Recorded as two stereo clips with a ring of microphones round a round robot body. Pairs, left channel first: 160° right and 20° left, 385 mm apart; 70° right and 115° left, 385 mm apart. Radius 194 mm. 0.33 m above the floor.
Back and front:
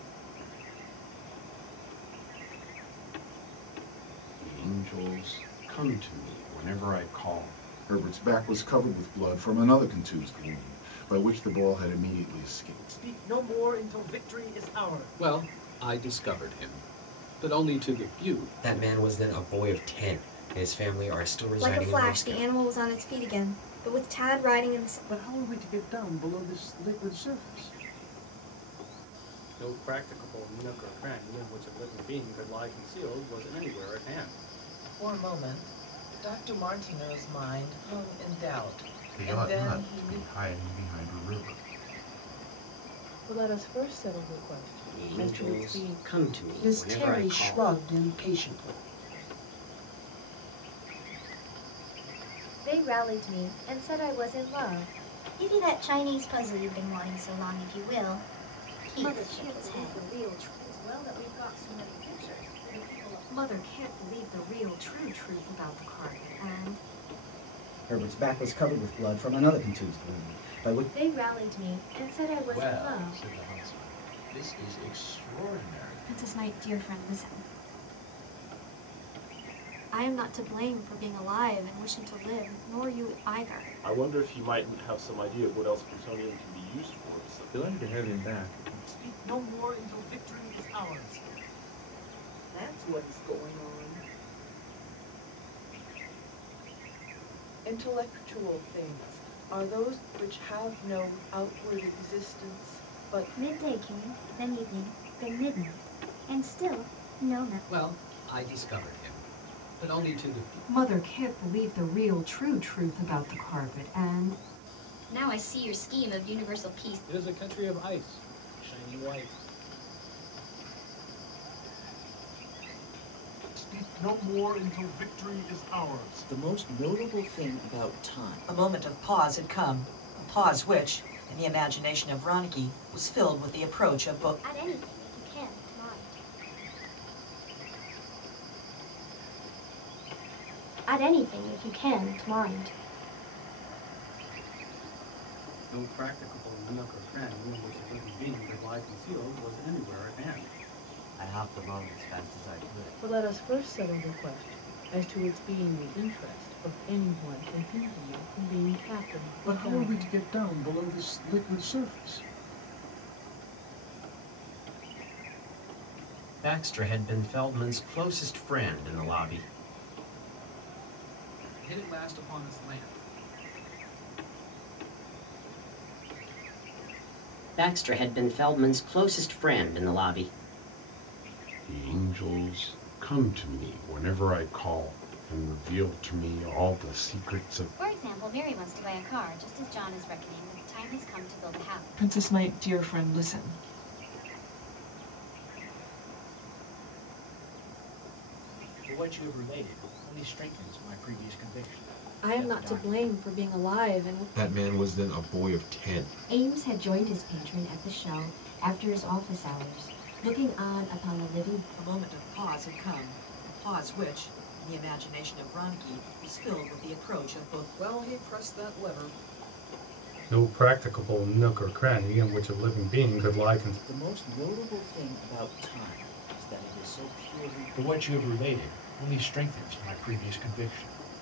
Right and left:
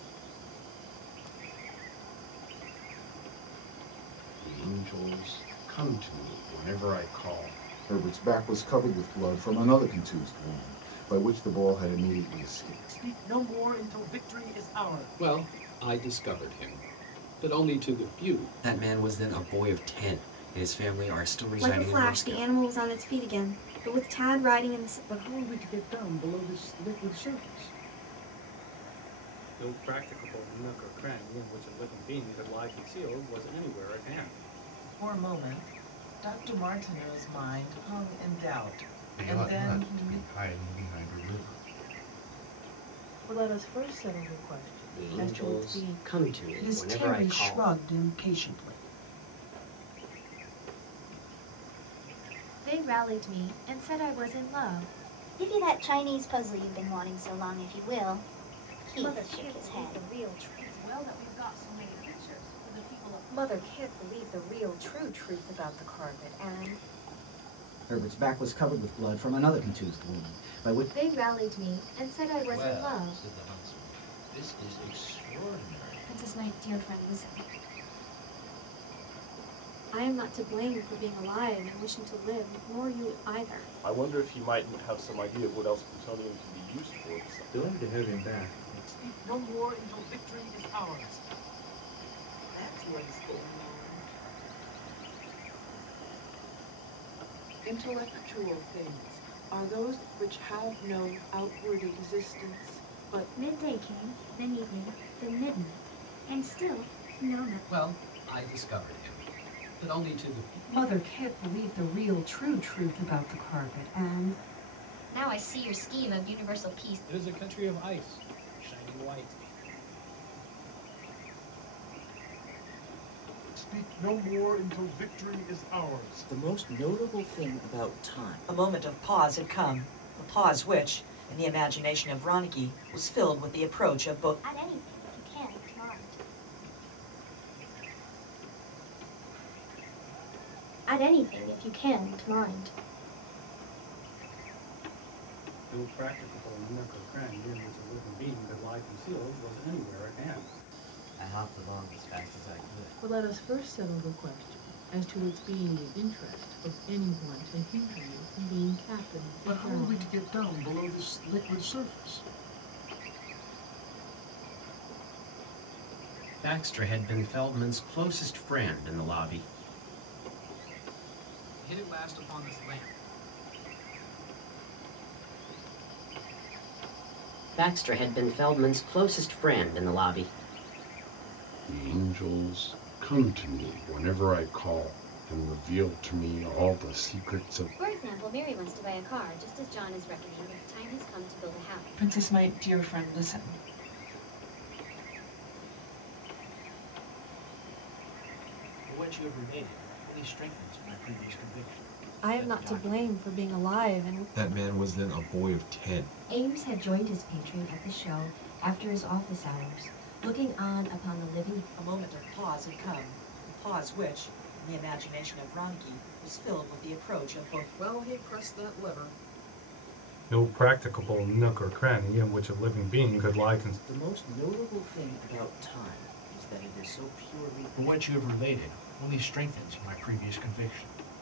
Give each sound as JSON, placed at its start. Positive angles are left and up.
{"t": 4.4, "sound": "a man speaking", "azimuth_deg": -115, "distance_m": 1.5}
{"t": 7.9, "sound": "a man speaking", "azimuth_deg": -140, "distance_m": 1.0}
{"t": 12.9, "sound": "a man speaking", "azimuth_deg": 160, "distance_m": 1.2}
{"t": 15.2, "sound": "a man speaking", "azimuth_deg": -105, "distance_m": 0.8}
{"t": 18.6, "sound": "a man speaking", "azimuth_deg": 155, "distance_m": 1.2}
{"t": 21.6, "sound": "a woman speaking", "azimuth_deg": 165, "distance_m": 1.6}
{"t": 25.1, "sound": "a man speaking", "azimuth_deg": -150, "distance_m": 1.2}
{"t": 29.6, "sound": "a man speaking", "azimuth_deg": -100, "distance_m": 1.1}
{"t": 35.0, "sound": "a woman speaking", "azimuth_deg": -95, "distance_m": 2.0}
{"t": 39.2, "sound": "a man speaking", "azimuth_deg": -130, "distance_m": 2.0}
{"t": 43.3, "sound": "a woman speaking", "azimuth_deg": -175, "distance_m": 1.4}
{"t": 45.0, "sound": "a man speaking", "azimuth_deg": -135, "distance_m": 1.1}
{"t": 46.6, "sound": "a woman speaking", "azimuth_deg": -100, "distance_m": 2.0}
{"t": 52.6, "sound": "a woman speaking", "azimuth_deg": 120, "distance_m": 0.9}
{"t": 55.4, "sound": "a woman speaking", "azimuth_deg": -145, "distance_m": 1.7}
{"t": 59.0, "sound": "a woman speaking", "azimuth_deg": 15, "distance_m": 1.0}
{"t": 60.6, "sound": "a woman speaking", "azimuth_deg": -100, "distance_m": 2.0}
{"t": 63.3, "sound": "a woman speaking", "azimuth_deg": -170, "distance_m": 1.5}
{"t": 67.9, "sound": "a man speaking", "azimuth_deg": 165, "distance_m": 1.4}
{"t": 70.9, "sound": "a woman speaking", "azimuth_deg": 15, "distance_m": 1.5}
{"t": 72.5, "sound": "a man speaking", "azimuth_deg": -130, "distance_m": 2.0}
{"t": 76.1, "sound": "a woman speaking", "azimuth_deg": -145, "distance_m": 1.8}
{"t": 79.9, "sound": "a woman speaking", "azimuth_deg": 45, "distance_m": 1.2}
{"t": 83.8, "sound": "a man speaking", "azimuth_deg": -10, "distance_m": 0.9}
{"t": 87.5, "sound": "a man speaking", "azimuth_deg": -105, "distance_m": 0.9}
{"t": 88.9, "sound": "a man speaking", "azimuth_deg": -125, "distance_m": 2.0}
{"t": 92.5, "sound": "a woman speaking", "azimuth_deg": -75, "distance_m": 1.7}
{"t": 97.7, "sound": "a woman speaking", "azimuth_deg": 155, "distance_m": 1.3}
{"t": 103.4, "sound": "a woman speaking", "azimuth_deg": -50, "distance_m": 1.3}
{"t": 107.7, "sound": "a man speaking", "azimuth_deg": -105, "distance_m": 2.5}
{"t": 110.7, "sound": "a woman speaking", "azimuth_deg": -130, "distance_m": 2.5}
{"t": 115.1, "sound": "a woman speaking", "azimuth_deg": -105, "distance_m": 2.5}
{"t": 117.1, "sound": "a man speaking", "azimuth_deg": 145, "distance_m": 0.8}
{"t": 123.6, "sound": "a man speaking", "azimuth_deg": -125, "distance_m": 1.3}
{"t": 126.3, "sound": "a man speaking", "azimuth_deg": -120, "distance_m": 0.8}
{"t": 128.5, "sound": "a man speaking", "azimuth_deg": -125, "distance_m": 2.0}
{"t": 134.4, "sound": "a woman speaking", "azimuth_deg": -95, "distance_m": 1.9}
{"t": 140.9, "sound": "a woman speaking", "azimuth_deg": -55, "distance_m": 1.1}
{"t": 145.7, "sound": "a man speaking", "azimuth_deg": -130, "distance_m": 1.3}
{"t": 151.2, "sound": "a man speaking", "azimuth_deg": -130, "distance_m": 2.0}
{"t": 153.0, "sound": "a woman speaking", "azimuth_deg": 115, "distance_m": 1.3}
{"t": 159.5, "sound": "a man speaking", "azimuth_deg": -80, "distance_m": 1.5}
{"t": 166.4, "sound": "a man speaking", "azimuth_deg": -115, "distance_m": 2.5}
{"t": 171.6, "sound": "a man speaking", "azimuth_deg": -75, "distance_m": 1.8}
{"t": 177.6, "sound": "a man speaking", "azimuth_deg": -135, "distance_m": 1.5}
{"t": 181.7, "sound": "a man speaking", "azimuth_deg": 145, "distance_m": 1.5}
{"t": 187.8, "sound": "a woman speaking", "azimuth_deg": -150, "distance_m": 1.5}
{"t": 192.0, "sound": "a woman speaking", "azimuth_deg": -140, "distance_m": 1.9}
{"t": 198.9, "sound": "a man speaking", "azimuth_deg": -80, "distance_m": 1.5}
{"t": 202.2, "sound": "a woman speaking", "azimuth_deg": 160, "distance_m": 0.9}
{"t": 204.3, "sound": "a man speaking", "azimuth_deg": 40, "distance_m": 1.1}
{"t": 206.3, "sound": "a woman speaking", "azimuth_deg": -130, "distance_m": 2.0}
{"t": 211.8, "sound": "a man speaking", "azimuth_deg": -120, "distance_m": 1.7}
{"t": 217.8, "sound": "a woman speaking", "azimuth_deg": 0, "distance_m": 1.2}
{"t": 220.3, "sound": "a man speaking", "azimuth_deg": 15, "distance_m": 1.1}
{"t": 223.9, "sound": "a man speaking", "azimuth_deg": -105, "distance_m": 1.0}
{"t": 227.8, "sound": "a man speaking", "azimuth_deg": -90, "distance_m": 1.9}